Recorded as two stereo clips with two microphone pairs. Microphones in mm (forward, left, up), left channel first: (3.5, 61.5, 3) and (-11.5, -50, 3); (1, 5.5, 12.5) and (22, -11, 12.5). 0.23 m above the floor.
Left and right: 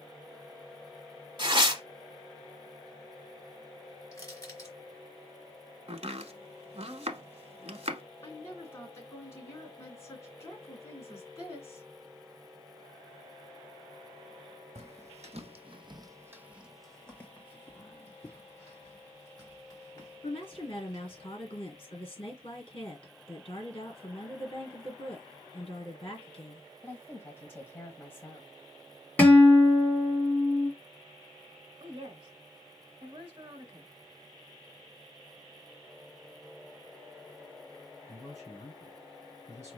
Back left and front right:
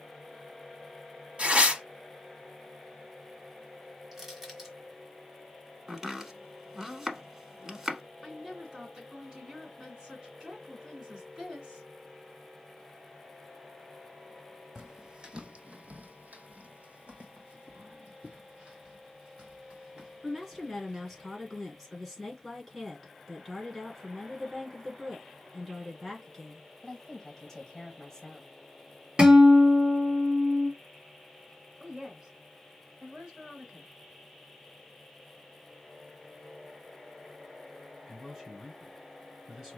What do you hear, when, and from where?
1.4 s tearing paper: 65° right, 0.9 m
4.1 s crushing: 35° left, 1.3 m
5.9 s chopping: 110° right, 0.8 m
8.2 s a woman speaking: 20° left, 2.5 m
14.8 s footsteps: 100° right, 0.9 m; by 21.2 s 30° left, 3.5 m
20.2 s a woman speaking: 55° left, 3 m
26.8 s a woman speaking: 105° left, 1.1 m
29.2 s a guitar: 15° left, 1.5 m
31.8 s a woman speaking: 90° right, 1.2 m
38.1 s a man speaking: 35° left, 4 m